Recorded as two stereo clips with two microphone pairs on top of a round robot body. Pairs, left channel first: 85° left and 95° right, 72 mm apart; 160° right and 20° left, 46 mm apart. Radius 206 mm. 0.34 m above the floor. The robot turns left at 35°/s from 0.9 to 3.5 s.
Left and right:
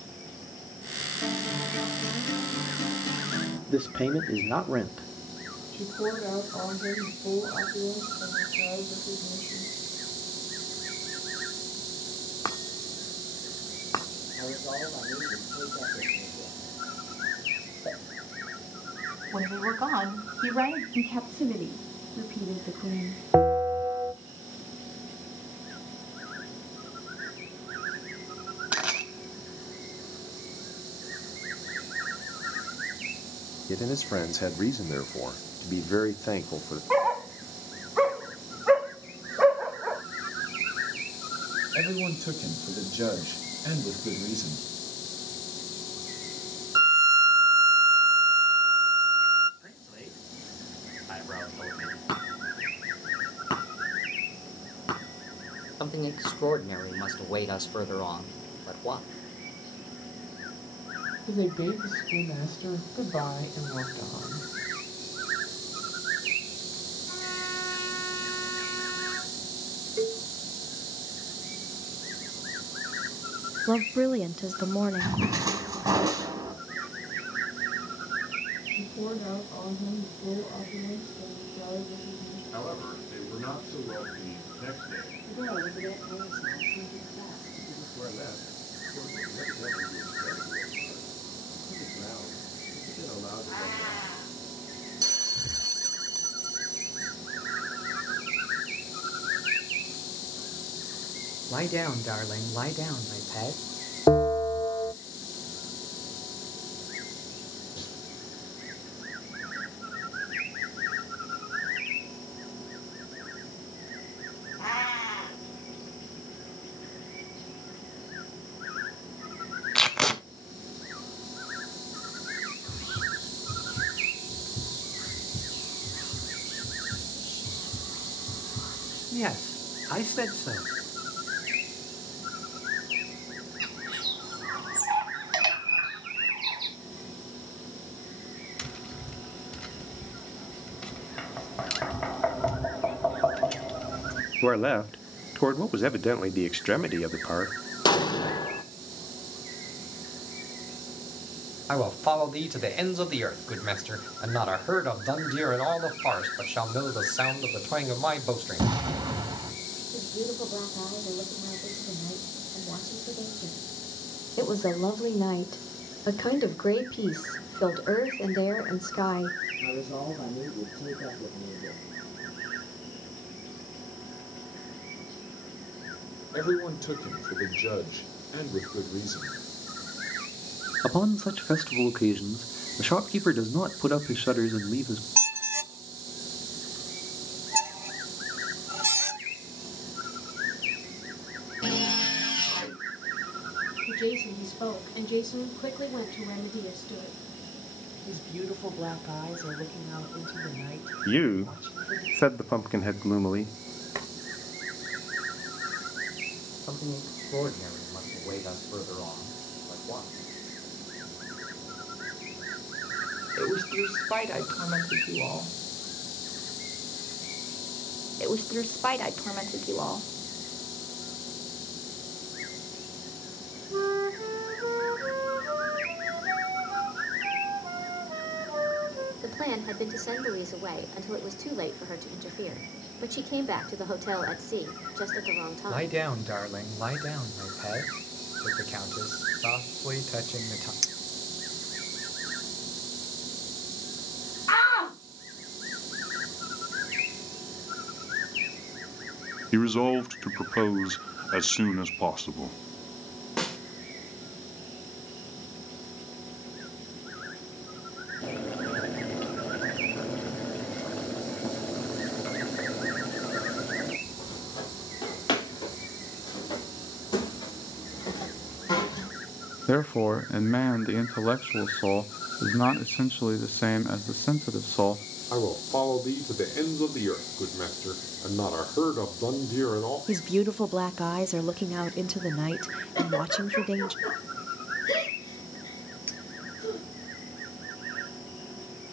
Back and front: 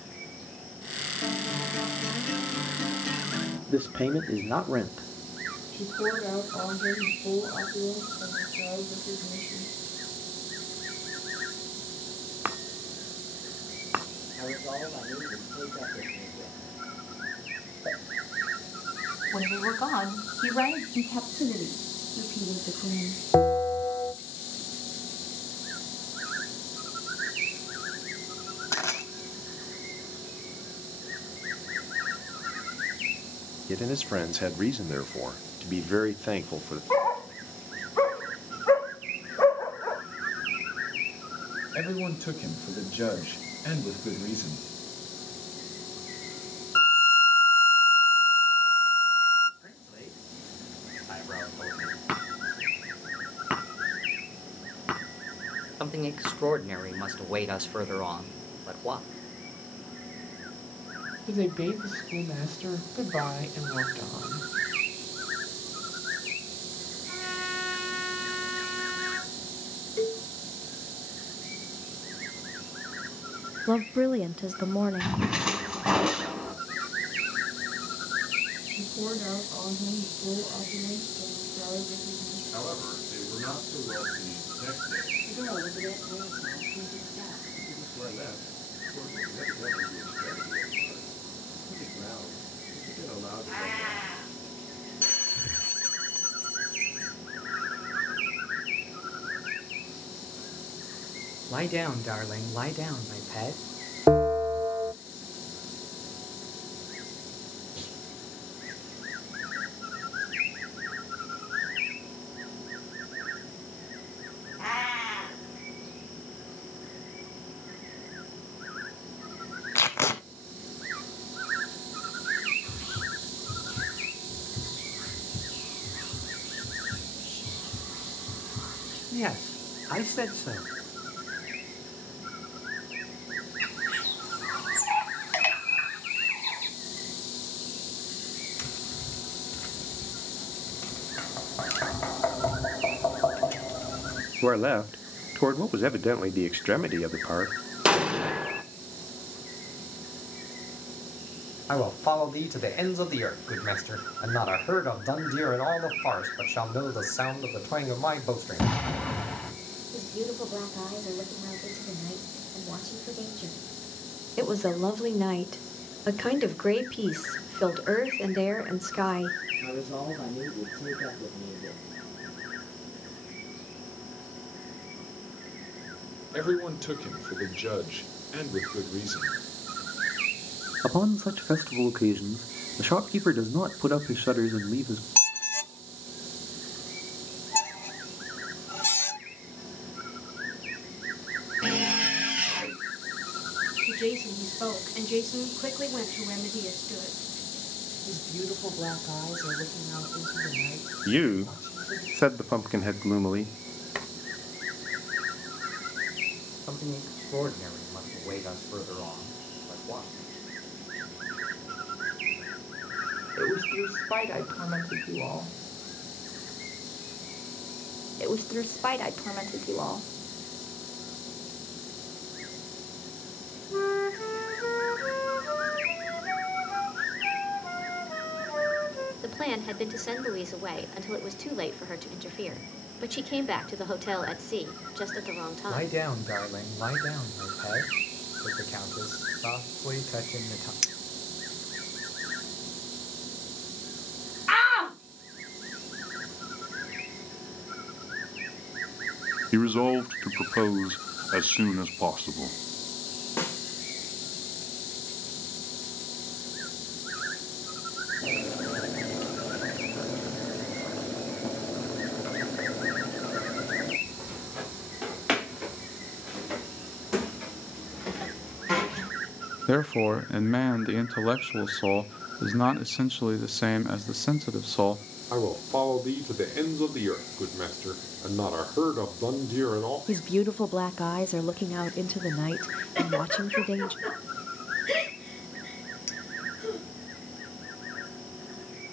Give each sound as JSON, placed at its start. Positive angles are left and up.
{"t": 1.2, "sound": "a guitar", "azimuth_deg": 180, "distance_m": 8.0}
{"t": 3.7, "sound": "a man speaking", "azimuth_deg": -30, "distance_m": 1.1}
{"t": 5.7, "sound": "a woman speaking", "azimuth_deg": 150, "distance_m": 3.5}
{"t": 12.4, "sound": "a chime", "azimuth_deg": 70, "distance_m": 2.0}
{"t": 14.3, "sound": "a man speaking", "azimuth_deg": 120, "distance_m": 9.0}
{"t": 17.9, "sound": "a pop", "azimuth_deg": 115, "distance_m": 7.0}
{"t": 19.3, "sound": "a woman speaking", "azimuth_deg": -145, "distance_m": 4.5}
{"t": 20.9, "sound": "a woman speaking", "azimuth_deg": -155, "distance_m": 4.5}
{"t": 23.3, "sound": "a bell", "azimuth_deg": -150, "distance_m": 1.5}
{"t": 28.7, "sound": "crushing", "azimuth_deg": -165, "distance_m": 5.0}
{"t": 33.7, "sound": "a man speaking", "azimuth_deg": 85, "distance_m": 1.1}
{"t": 36.9, "sound": "a dog barking", "azimuth_deg": -175, "distance_m": 1.4}
{"t": 41.8, "sound": "a man speaking", "azimuth_deg": -120, "distance_m": 3.5}
{"t": 46.8, "sound": "a violin", "azimuth_deg": -135, "distance_m": 0.7}
{"t": 49.6, "sound": "a man speaking", "azimuth_deg": 165, "distance_m": 4.5}
{"t": 52.1, "sound": "a chime", "azimuth_deg": 85, "distance_m": 7.5}
{"t": 55.8, "sound": "a man speaking", "azimuth_deg": 85, "distance_m": 1.8}
{"t": 61.3, "sound": "a woman speaking", "azimuth_deg": 105, "distance_m": 3.0}
{"t": 67.1, "sound": "a trumpet", "azimuth_deg": 125, "distance_m": 5.5}
{"t": 70.0, "sound": "a cowbell", "azimuth_deg": -145, "distance_m": 0.9}
{"t": 73.7, "sound": "a woman speaking", "azimuth_deg": -25, "distance_m": 0.8}
{"t": 75.0, "sound": "a splash", "azimuth_deg": -55, "distance_m": 1.9}
{"t": 78.7, "sound": "a woman speaking", "azimuth_deg": 90, "distance_m": 7.0}
{"t": 82.5, "sound": "a man speaking", "azimuth_deg": 145, "distance_m": 5.0}
{"t": 85.3, "sound": "a woman speaking", "azimuth_deg": 105, "distance_m": 8.5}
{"t": 88.0, "sound": "a man speaking", "azimuth_deg": 120, "distance_m": 5.5}
{"t": 93.5, "sound": "a cat meowing", "azimuth_deg": 120, "distance_m": 7.5}
{"t": 95.0, "sound": "a bell", "azimuth_deg": -115, "distance_m": 1.3}
{"t": 101.5, "sound": "a man speaking", "azimuth_deg": 135, "distance_m": 2.5}
{"t": 104.1, "sound": "a bell", "azimuth_deg": 50, "distance_m": 0.7}
{"t": 107.8, "sound": "a clunk", "azimuth_deg": 95, "distance_m": 7.0}
{"t": 114.6, "sound": "a cat meowing", "azimuth_deg": 120, "distance_m": 5.0}
{"t": 119.8, "sound": "tape being pulled", "azimuth_deg": 170, "distance_m": 0.9}
{"t": 122.6, "sound": "whispering", "azimuth_deg": 120, "distance_m": 5.0}
{"t": 129.1, "sound": "a man speaking", "azimuth_deg": 155, "distance_m": 1.8}
{"t": 133.6, "sound": "a bird", "azimuth_deg": -115, "distance_m": 2.0}
{"t": 138.6, "sound": "tapping", "azimuth_deg": 165, "distance_m": 2.5}
{"t": 144.4, "sound": "a man speaking", "azimuth_deg": 5, "distance_m": 1.0}
{"t": 147.8, "sound": "an explosion", "azimuth_deg": 90, "distance_m": 1.3}
{"t": 151.7, "sound": "a man speaking", "azimuth_deg": -170, "distance_m": 3.5}
{"t": 158.6, "sound": "an explosion", "azimuth_deg": -95, "distance_m": 3.5}
{"t": 159.9, "sound": "a woman speaking", "azimuth_deg": 115, "distance_m": 2.5}
{"t": 164.4, "sound": "a woman speaking", "azimuth_deg": 105, "distance_m": 2.0}
{"t": 169.6, "sound": "a man speaking", "azimuth_deg": 125, "distance_m": 8.5}
{"t": 176.3, "sound": "a man speaking", "azimuth_deg": 105, "distance_m": 2.5}
{"t": 180.8, "sound": "a man speaking", "azimuth_deg": 10, "distance_m": 1.1}
{"t": 185.2, "sound": "a squeak", "azimuth_deg": -140, "distance_m": 0.6}
{"t": 191.6, "sound": "a zipper", "azimuth_deg": 90, "distance_m": 1.8}
{"t": 193.9, "sound": "a woman speaking", "azimuth_deg": 105, "distance_m": 5.0}
{"t": 198.1, "sound": "a woman speaking", "azimuth_deg": -160, "distance_m": 3.0}
{"t": 201.1, "sound": "a man speaking", "azimuth_deg": 70, "distance_m": 1.3}
{"t": 203.9, "sound": "boiling", "azimuth_deg": -50, "distance_m": 1.6}
{"t": 206.7, "sound": "a man speaking", "azimuth_deg": 120, "distance_m": 2.5}
{"t": 213.4, "sound": "a woman speaking", "azimuth_deg": 170, "distance_m": 2.5}
{"t": 218.2, "sound": "a woman speaking", "azimuth_deg": 155, "distance_m": 1.9}
{"t": 223.7, "sound": "a flute", "azimuth_deg": -105, "distance_m": 2.5}
{"t": 229.2, "sound": "a woman speaking", "azimuth_deg": -70, "distance_m": 2.0}
{"t": 235.7, "sound": "a man speaking", "azimuth_deg": -170, "distance_m": 2.0}
{"t": 240.8, "sound": "a clink", "azimuth_deg": -60, "distance_m": 0.9}
{"t": 244.5, "sound": "a shout", "azimuth_deg": 110, "distance_m": 2.0}
{"t": 249.5, "sound": "a man speaking", "azimuth_deg": 0, "distance_m": 0.9}
{"t": 253.4, "sound": "a snare drum", "azimuth_deg": 170, "distance_m": 2.0}
{"t": 258.2, "sound": "boiling", "azimuth_deg": 155, "distance_m": 3.5}
{"t": 264.1, "sound": "footsteps", "azimuth_deg": 95, "distance_m": 6.0}
{"t": 269.7, "sound": "a man speaking", "azimuth_deg": 105, "distance_m": 0.8}
{"t": 275.3, "sound": "a man speaking", "azimuth_deg": 55, "distance_m": 1.8}
{"t": 280.1, "sound": "a woman speaking", "azimuth_deg": -160, "distance_m": 0.8}
{"t": 282.9, "sound": "a giggle", "azimuth_deg": 120, "distance_m": 10.0}
{"t": 286.1, "sound": "a clink", "azimuth_deg": -150, "distance_m": 1.5}